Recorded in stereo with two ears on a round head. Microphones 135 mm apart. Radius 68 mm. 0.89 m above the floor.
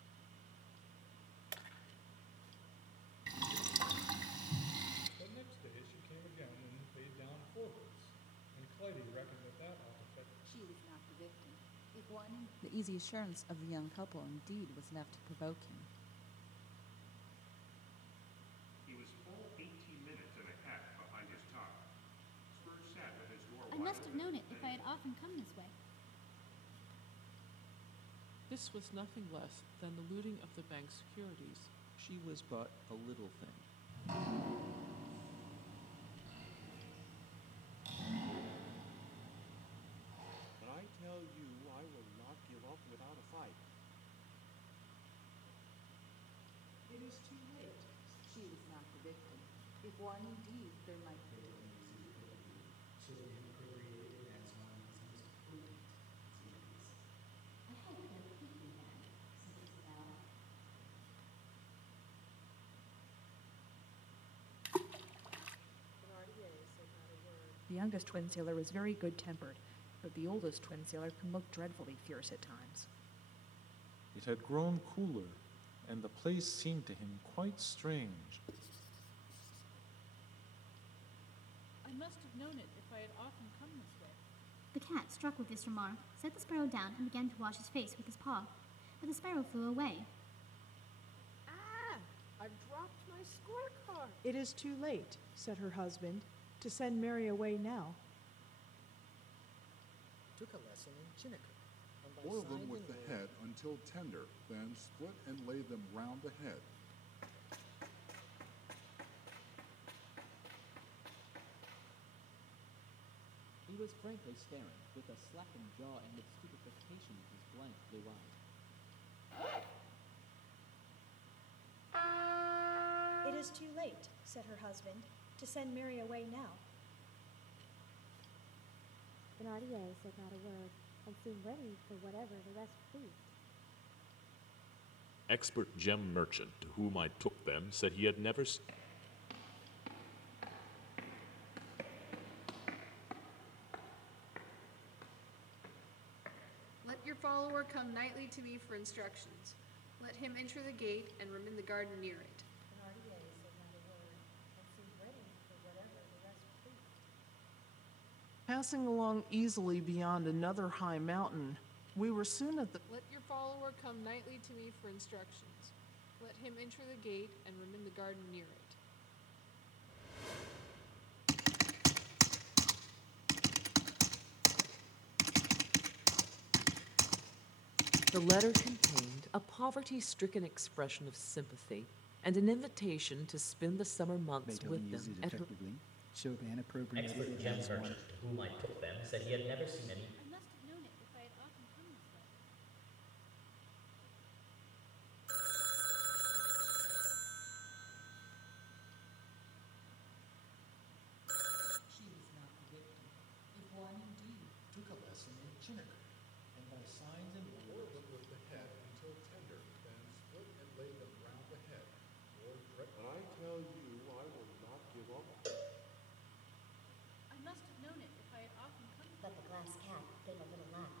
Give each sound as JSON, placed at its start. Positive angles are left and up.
{"t": 1.5, "sound": "a clap", "side_deg": -30, "distance_m": 2.5}
{"t": 3.3, "sound": "boiling", "side_deg": -30, "distance_m": 1.8}
{"t": 5.2, "sound": "a man speaking", "side_deg": 45, "distance_m": 4.5}
{"t": 10.4, "sound": "a woman speaking", "side_deg": 10, "distance_m": 1.9}
{"t": 12.6, "sound": "a woman speaking", "side_deg": 20, "distance_m": 0.5}
{"t": 18.9, "sound": "a man speaking", "side_deg": -25, "distance_m": 10.0}
{"t": 23.7, "sound": "a woman speaking", "side_deg": 35, "distance_m": 1.0}
{"t": 28.5, "sound": "a woman speaking", "side_deg": -40, "distance_m": 0.8}
{"t": 32.0, "sound": "a man speaking", "side_deg": -35, "distance_m": 0.6}
{"t": 33.9, "sound": "dripping", "side_deg": -55, "distance_m": 7.0}
{"t": 40.6, "sound": "a man speaking", "side_deg": -50, "distance_m": 1.3}
{"t": 46.9, "sound": "a woman speaking", "side_deg": -45, "distance_m": 10.0}
{"t": 48.3, "sound": "a woman speaking", "side_deg": -5, "distance_m": 2.5}
{"t": 51.3, "sound": "a man speaking", "side_deg": -65, "distance_m": 9.5}
{"t": 57.7, "sound": "a woman speaking", "side_deg": -35, "distance_m": 9.0}
{"t": 64.7, "sound": "a splash", "side_deg": -10, "distance_m": 0.9}
{"t": 66.0, "sound": "a woman speaking", "side_deg": 25, "distance_m": 3.0}
{"t": 67.7, "sound": "a woman speaking", "side_deg": -10, "distance_m": 0.8}
{"t": 74.2, "sound": "a man speaking", "side_deg": -25, "distance_m": 1.0}
{"t": 78.5, "sound": "writing", "side_deg": 35, "distance_m": 1.3}
{"t": 81.8, "sound": "a woman speaking", "side_deg": 40, "distance_m": 1.2}
{"t": 84.7, "sound": "a woman speaking", "side_deg": -20, "distance_m": 1.3}
{"t": 91.5, "sound": "a woman speaking", "side_deg": -15, "distance_m": 0.9}
{"t": 94.2, "sound": "a woman speaking", "side_deg": -5, "distance_m": 0.6}
{"t": 100.3, "sound": "a man speaking", "side_deg": -35, "distance_m": 1.2}
{"t": 102.2, "sound": "a man speaking", "side_deg": -20, "distance_m": 1.1}
{"t": 107.2, "sound": "running footsteps", "side_deg": -75, "distance_m": 3.5}
{"t": 113.7, "sound": "a man speaking", "side_deg": -30, "distance_m": 1.0}
{"t": 119.3, "sound": "a zipper", "side_deg": 10, "distance_m": 2.5}
{"t": 121.9, "sound": "a trumpet", "side_deg": -35, "distance_m": 3.5}
{"t": 123.2, "sound": "a woman speaking", "side_deg": -40, "distance_m": 1.7}
{"t": 129.4, "sound": "a woman speaking", "side_deg": -20, "distance_m": 0.6}
{"t": 135.3, "sound": "a man speaking", "side_deg": 40, "distance_m": 0.7}
{"t": 138.7, "sound": "footsteps", "side_deg": -55, "distance_m": 8.0}
{"t": 141.8, "sound": "footsteps", "side_deg": -20, "distance_m": 1.0}
{"t": 146.8, "sound": "a woman speaking", "side_deg": -75, "distance_m": 1.8}
{"t": 152.7, "sound": "a woman speaking", "side_deg": -70, "distance_m": 5.0}
{"t": 158.5, "sound": "a woman speaking", "side_deg": -5, "distance_m": 0.7}
{"t": 162.9, "sound": "a woman speaking", "side_deg": 40, "distance_m": 0.7}
{"t": 169.8, "sound": "a whoosh", "side_deg": 0, "distance_m": 3.0}
{"t": 171.3, "sound": "typing on a keyboard", "side_deg": -25, "distance_m": 1.0}
{"t": 178.1, "sound": "a woman speaking", "side_deg": 0, "distance_m": 0.6}
{"t": 184.4, "sound": "a man speaking", "side_deg": 0, "distance_m": 0.8}
{"t": 186.9, "sound": "a man speaking", "side_deg": -60, "distance_m": 5.0}
{"t": 190.2, "sound": "a woman speaking", "side_deg": -55, "distance_m": 2.0}
{"t": 195.3, "sound": "a phone ringing", "side_deg": -80, "distance_m": 0.6}
{"t": 201.9, "sound": "a woman speaking", "side_deg": -40, "distance_m": 6.0}
{"t": 204.6, "sound": "a man speaking", "side_deg": -35, "distance_m": 6.5}
{"t": 207.7, "sound": "a man speaking", "side_deg": -65, "distance_m": 3.5}
{"t": 213.0, "sound": "a man speaking", "side_deg": -35, "distance_m": 3.5}
{"t": 215.4, "sound": "a cowbell", "side_deg": -30, "distance_m": 2.5}
{"t": 217.3, "sound": "a woman speaking", "side_deg": 0, "distance_m": 4.0}
{"t": 219.2, "sound": "a woman speaking", "side_deg": -50, "distance_m": 4.5}